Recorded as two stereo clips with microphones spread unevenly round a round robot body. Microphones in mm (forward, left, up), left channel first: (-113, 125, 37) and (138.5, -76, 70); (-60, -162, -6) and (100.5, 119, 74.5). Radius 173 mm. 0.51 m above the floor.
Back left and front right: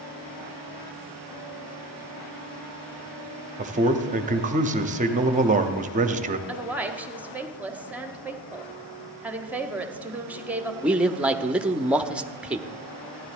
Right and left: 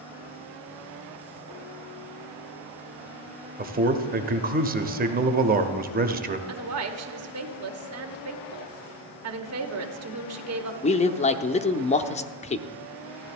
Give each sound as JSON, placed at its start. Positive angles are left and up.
{"t": 3.6, "sound": "a man speaking", "azimuth_deg": 5, "distance_m": 0.9}
{"t": 6.5, "sound": "a woman speaking", "azimuth_deg": 50, "distance_m": 1.3}
{"t": 10.8, "sound": "a man speaking", "azimuth_deg": -130, "distance_m": 0.8}